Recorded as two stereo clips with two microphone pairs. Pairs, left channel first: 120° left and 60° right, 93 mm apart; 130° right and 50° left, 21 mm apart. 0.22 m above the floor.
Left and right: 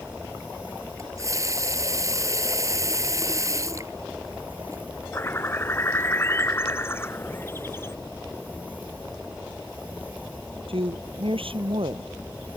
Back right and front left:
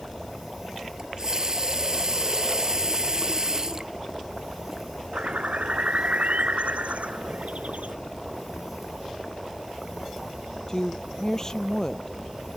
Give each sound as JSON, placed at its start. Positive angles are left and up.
{"t": 1.0, "sound": "a running tap", "azimuth_deg": -10}
{"t": 5.1, "sound": "a bird", "azimuth_deg": 55}
{"t": 10.7, "sound": "a woman speaking", "azimuth_deg": -65}